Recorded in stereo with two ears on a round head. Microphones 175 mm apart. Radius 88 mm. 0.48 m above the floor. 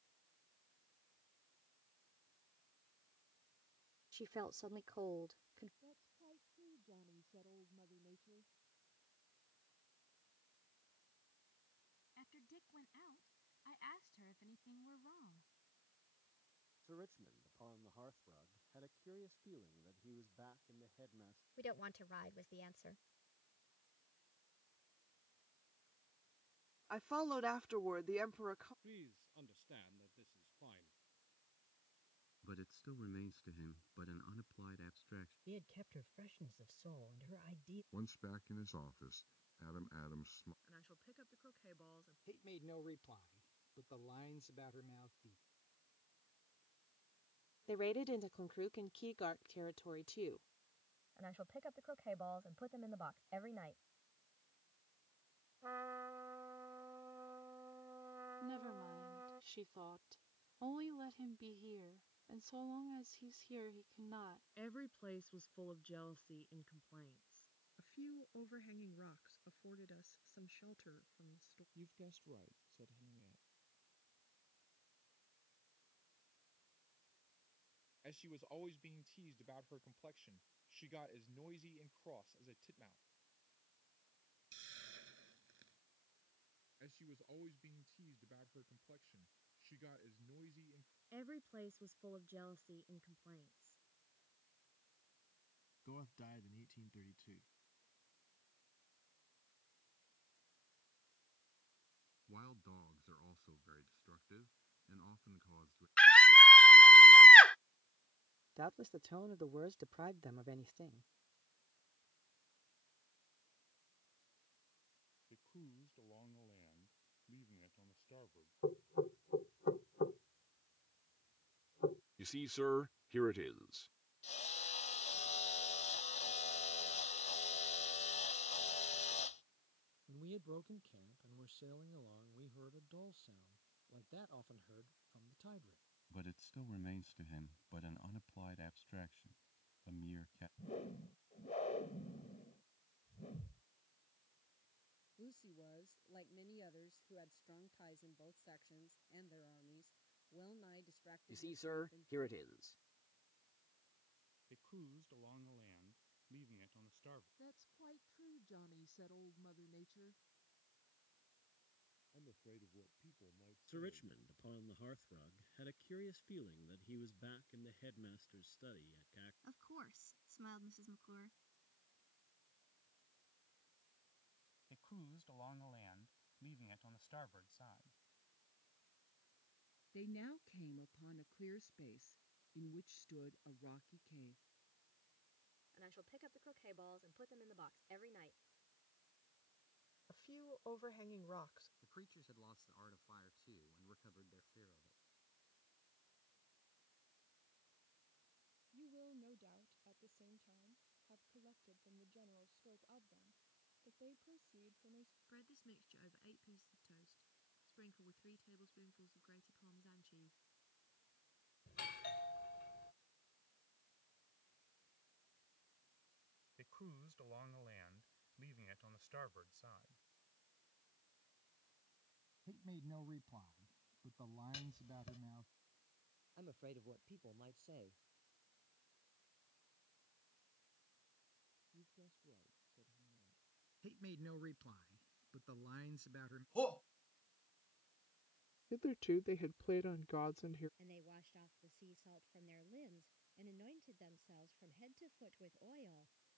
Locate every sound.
4.1 s a woman speaking: 20° right (ahead or behind)
5.8 s a woman speaking: 35° right (ahead or behind)
12.2 s a woman speaking: 55° left (ahead or behind)
16.8 s a man speaking: 15° right (ahead or behind)
21.6 s a woman speaking: 60° left (ahead or behind)
26.9 s a woman speaking: 5° right (ahead or behind)
28.8 s a man speaking: 80° right
32.4 s a man speaking: 70° left (ahead or behind)
35.5 s a man speaking: 40° right (ahead or behind)
37.9 s a man speaking: 15° left (ahead or behind)
40.6 s a woman speaking: 5° left (ahead or behind)
42.3 s a man speaking: 35° left (ahead or behind)
47.7 s a woman speaking: 30° left (ahead or behind)
51.2 s a woman speaking: 10° right (ahead or behind)
55.6 s a trumpet: 15° right (ahead or behind)
58.4 s a woman speaking: 25° right (ahead or behind)
64.6 s a woman speaking: 5° left (ahead or behind)
67.8 s a woman speaking: 80° left
71.8 s a woman speaking: 60° right (ahead or behind)
78.0 s a man speaking: 5° right (ahead or behind)
84.5 s a hiss: 80° right
86.8 s a man speaking: 75° right (ahead or behind)
91.1 s a woman speaking: 10° right (ahead or behind)
95.8 s a man speaking: 50° left (ahead or behind)
102.3 s a man speaking: 60° right (ahead or behind)
106.0 s a scream: 5° left (ahead or behind)
108.6 s a man speaking: 25° right (ahead or behind)
115.3 s a man speaking: 30° left (ahead or behind)
118.6 s knocking: 50° left (ahead or behind)
122.2 s a man speaking: centre (ahead or behind)
124.2 s hammering: 35° left (ahead or behind)
130.1 s a man speaking: 85° right
136.1 s a man speaking: 35° left (ahead or behind)
140.6 s a whoosh: 40° left (ahead or behind)
145.2 s a woman speaking: 25° left (ahead or behind)
151.3 s a man speaking: 20° left (ahead or behind)
154.5 s a man speaking: 70° right (ahead or behind)
157.4 s a woman speaking: 70° left (ahead or behind)
162.1 s a man speaking: 45° left (ahead or behind)
163.7 s a man speaking: 50° left (ahead or behind)
169.4 s a woman speaking: 75° right (ahead or behind)
174.7 s a man speaking: 30° left (ahead or behind)
179.9 s a woman speaking: 85° left
185.7 s a woman speaking: 45° right (ahead or behind)
190.1 s a woman speaking: 25° left (ahead or behind)
191.8 s a man speaking: 25° left (ahead or behind)
198.7 s a woman speaking: 55° right (ahead or behind)
205.3 s a woman speaking: 75° left (ahead or behind)
211.7 s a doorbell: 55° left (ahead or behind)
216.6 s a man speaking: 60° right (ahead or behind)
222.5 s a man speaking: 25° right (ahead or behind)
224.5 s writing: 35° left (ahead or behind)
226.4 s a man speaking: 50° right (ahead or behind)
231.7 s a woman speaking: 45° right (ahead or behind)
233.8 s a man speaking: 70° right (ahead or behind)
236.6 s a shout: 10° left (ahead or behind)
238.7 s a woman speaking: 35° left (ahead or behind)
240.8 s a woman speaking: 45° right (ahead or behind)